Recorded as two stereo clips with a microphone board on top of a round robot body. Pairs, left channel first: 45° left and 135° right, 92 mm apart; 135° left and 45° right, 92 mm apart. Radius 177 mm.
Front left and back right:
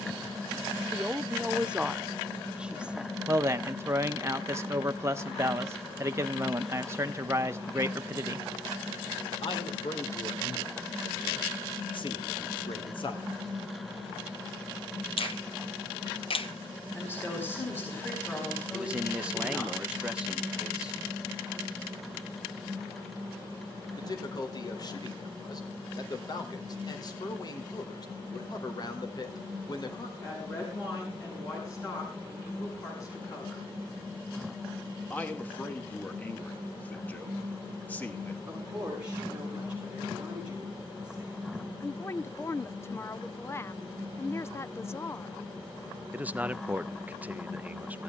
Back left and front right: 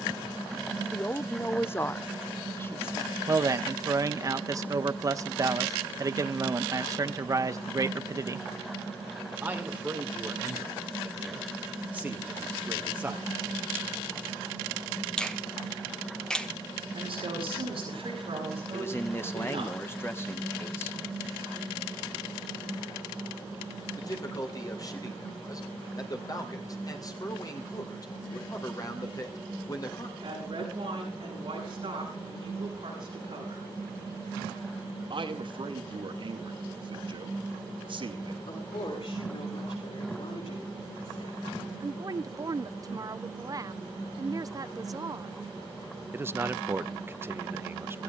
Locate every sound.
0.9 s a woman speaking: 160° left, 0.6 m
3.3 s a man speaking: 85° right, 0.8 m
9.4 s a man speaking: 25° left, 3 m
15.2 s a finger snap: 50° left, 1.3 m
16.9 s a woman speaking: 25° right, 5.5 m
18.7 s a man speaking: 160° left, 1.3 m
23.9 s a man speaking: 85° left, 2.5 m
30.2 s a woman speaking: 5° right, 8.5 m
35.1 s a man speaking: 25° right, 2 m
38.5 s a woman speaking: 145° left, 6.5 m
41.8 s a woman speaking: 10° right, 0.8 m
46.1 s a man speaking: 80° right, 0.8 m